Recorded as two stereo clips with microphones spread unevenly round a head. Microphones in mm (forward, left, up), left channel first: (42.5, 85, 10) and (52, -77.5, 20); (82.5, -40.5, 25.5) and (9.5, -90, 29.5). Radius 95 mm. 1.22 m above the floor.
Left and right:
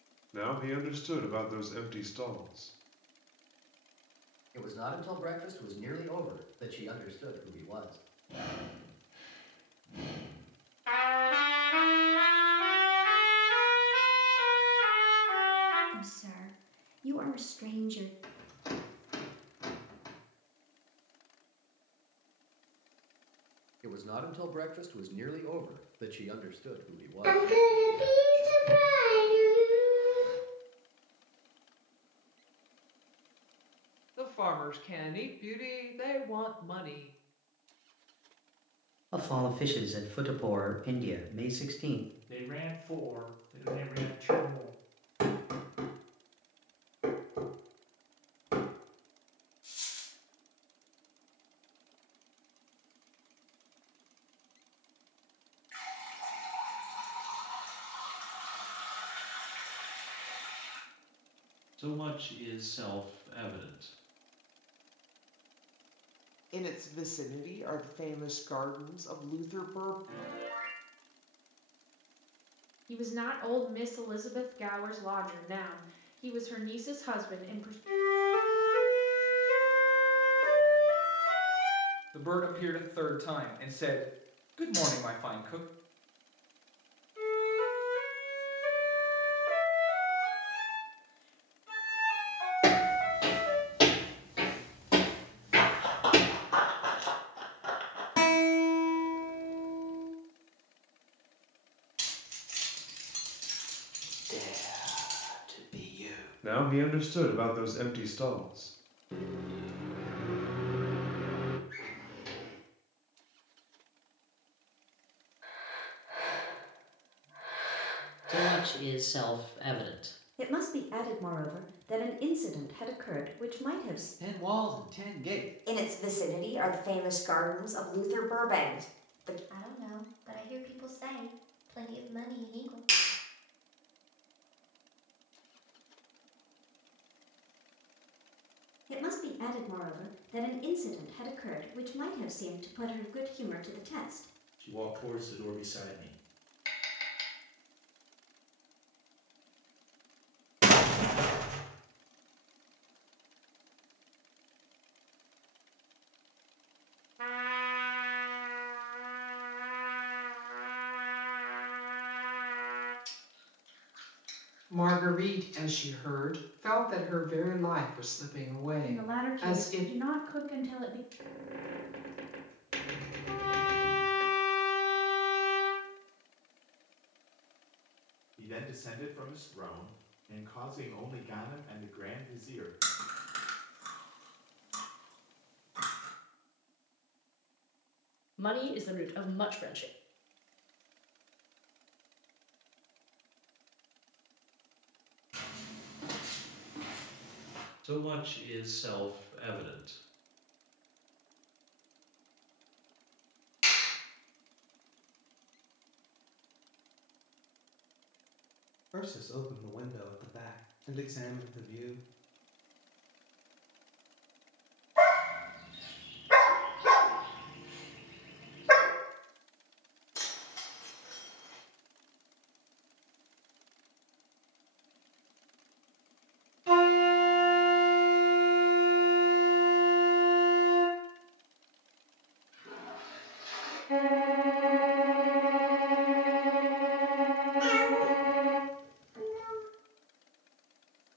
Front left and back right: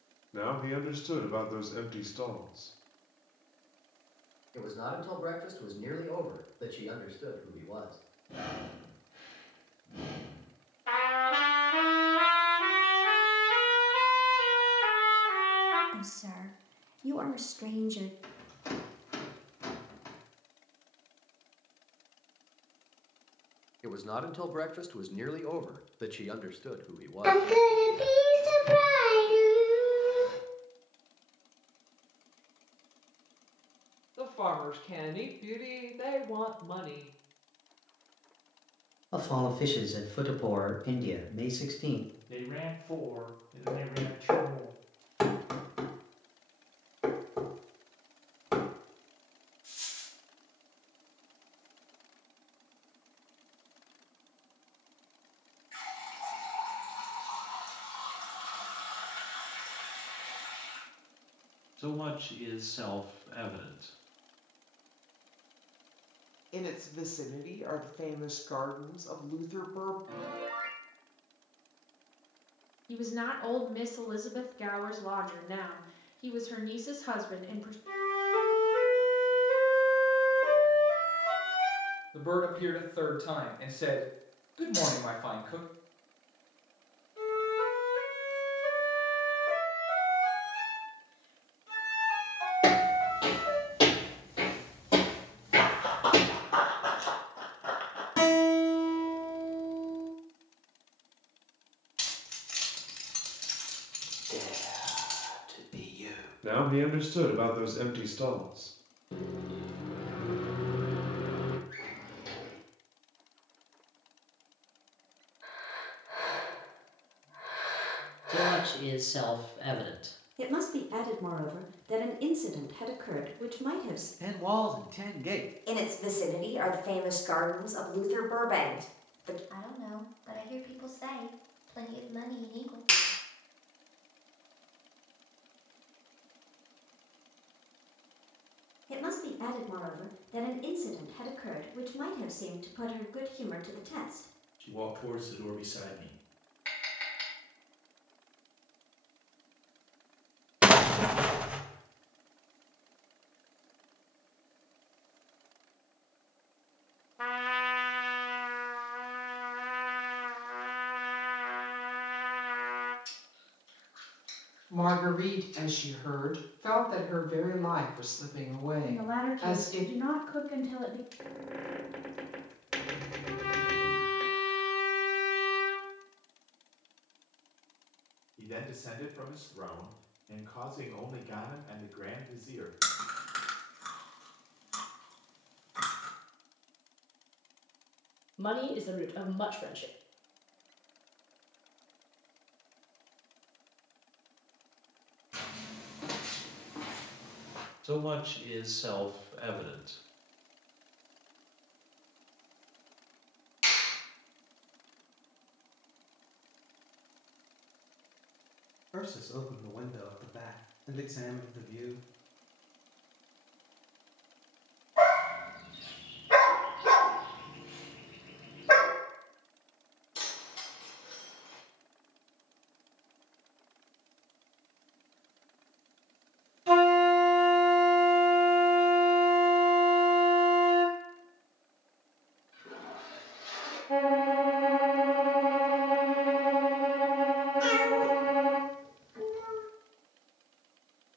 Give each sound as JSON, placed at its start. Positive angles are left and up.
{"t": 0.3, "sound": "a man speaking", "azimuth_deg": 10, "distance_m": 1.0}
{"t": 4.5, "sound": "a man speaking", "azimuth_deg": 5, "distance_m": 2.5}
{"t": 8.3, "sound": "breathing", "azimuth_deg": 40, "distance_m": 2.0}
{"t": 10.9, "sound": "a trumpet", "azimuth_deg": 55, "distance_m": 1.2}
{"t": 15.9, "sound": "a woman speaking", "azimuth_deg": -90, "distance_m": 0.7}
{"t": 18.2, "sound": "a rattle", "azimuth_deg": 50, "distance_m": 0.6}
{"t": 23.8, "sound": "a man speaking", "azimuth_deg": -50, "distance_m": 0.6}
{"t": 27.2, "sound": "singing", "azimuth_deg": -60, "distance_m": 0.6}
{"t": 34.2, "sound": "a woman speaking", "azimuth_deg": 65, "distance_m": 0.7}
{"t": 39.1, "sound": "a man speaking", "azimuth_deg": -5, "distance_m": 1.0}
{"t": 42.3, "sound": "a man speaking", "azimuth_deg": 25, "distance_m": 1.1}
{"t": 43.7, "sound": "knocking", "azimuth_deg": -60, "distance_m": 1.4}
{"t": 49.6, "sound": "a dropped coin", "azimuth_deg": 60, "distance_m": 0.8}
{"t": 55.7, "sound": "a running tap", "azimuth_deg": 15, "distance_m": 1.5}
{"t": 61.8, "sound": "a man speaking", "azimuth_deg": -30, "distance_m": 1.6}
{"t": 66.5, "sound": "a woman speaking", "azimuth_deg": 35, "distance_m": 0.5}
{"t": 70.1, "sound": "a piano", "azimuth_deg": -140, "distance_m": 0.6}
{"t": 72.9, "sound": "a woman speaking", "azimuth_deg": -15, "distance_m": 1.3}
{"t": 77.9, "sound": "a flute", "azimuth_deg": 75, "distance_m": 0.8}
{"t": 82.1, "sound": "a man speaking", "azimuth_deg": 15, "distance_m": 1.0}
{"t": 84.7, "sound": "scissors", "azimuth_deg": 50, "distance_m": 2.0}
{"t": 87.2, "sound": "a flute", "azimuth_deg": 10, "distance_m": 2.0}
{"t": 92.6, "sound": "footsteps", "azimuth_deg": 20, "distance_m": 1.7}
{"t": 95.5, "sound": "running footsteps", "azimuth_deg": 45, "distance_m": 1.9}
{"t": 98.2, "sound": "a guitar", "azimuth_deg": 35, "distance_m": 1.2}
{"t": 102.0, "sound": "keys jangling", "azimuth_deg": -45, "distance_m": 1.5}
{"t": 104.3, "sound": "whispering", "azimuth_deg": 40, "distance_m": 1.5}
{"t": 106.4, "sound": "a man speaking", "azimuth_deg": 180, "distance_m": 0.6}
{"t": 109.1, "sound": "a microwave", "azimuth_deg": 5, "distance_m": 0.6}
{"t": 111.7, "sound": "a drawer", "azimuth_deg": 5, "distance_m": 2.0}
{"t": 115.4, "sound": "breathing", "azimuth_deg": -10, "distance_m": 1.7}
{"t": 118.3, "sound": "a man speaking", "azimuth_deg": 35, "distance_m": 0.9}
{"t": 120.4, "sound": "a woman speaking", "azimuth_deg": -170, "distance_m": 0.6}
{"t": 124.2, "sound": "a man speaking", "azimuth_deg": -125, "distance_m": 0.6}
{"t": 125.7, "sound": "a woman speaking", "azimuth_deg": 30, "distance_m": 1.2}
{"t": 129.5, "sound": "a woman speaking", "azimuth_deg": -15, "distance_m": 1.8}
{"t": 132.9, "sound": "a clap", "azimuth_deg": -40, "distance_m": 0.9}
{"t": 138.9, "sound": "a woman speaking", "azimuth_deg": 45, "distance_m": 2.0}
{"t": 144.6, "sound": "a man speaking", "azimuth_deg": 20, "distance_m": 1.3}
{"t": 146.7, "sound": "tapping", "azimuth_deg": 90, "distance_m": 0.8}
{"t": 150.6, "sound": "an explosion", "azimuth_deg": -75, "distance_m": 0.5}
{"t": 157.2, "sound": "a trumpet", "azimuth_deg": -60, "distance_m": 0.7}
{"t": 163.1, "sound": "chewing", "azimuth_deg": 45, "distance_m": 2.5}
{"t": 164.7, "sound": "a woman speaking", "azimuth_deg": 10, "distance_m": 2.0}
{"t": 168.8, "sound": "a woman speaking", "azimuth_deg": -10, "distance_m": 1.9}
{"t": 171.1, "sound": "a squeak", "azimuth_deg": -65, "distance_m": 1.5}
{"t": 173.2, "sound": "a trumpet", "azimuth_deg": 45, "distance_m": 0.6}
{"t": 178.4, "sound": "a man speaking", "azimuth_deg": 15, "distance_m": 2.0}
{"t": 182.8, "sound": "chewing", "azimuth_deg": -55, "distance_m": 1.2}
{"t": 188.4, "sound": "a woman speaking", "azimuth_deg": 70, "distance_m": 0.7}
{"t": 195.3, "sound": "footsteps", "azimuth_deg": -95, "distance_m": 1.5}
{"t": 197.8, "sound": "a man speaking", "azimuth_deg": -105, "distance_m": 1.1}
{"t": 203.6, "sound": "a clap", "azimuth_deg": 45, "distance_m": 1.7}
{"t": 208.9, "sound": "a man speaking", "azimuth_deg": 60, "distance_m": 0.6}
{"t": 215.0, "sound": "a dog barking", "azimuth_deg": 20, "distance_m": 2.5}
{"t": 220.2, "sound": "keys jangling", "azimuth_deg": 20, "distance_m": 0.8}
{"t": 226.7, "sound": "a flute", "azimuth_deg": -155, "distance_m": 0.7}
{"t": 232.5, "sound": "a toilet flushing", "azimuth_deg": 35, "distance_m": 2.5}
{"t": 233.9, "sound": "a violin", "azimuth_deg": 70, "distance_m": 1.0}
{"t": 237.6, "sound": "a cat meowing", "azimuth_deg": -140, "distance_m": 1.3}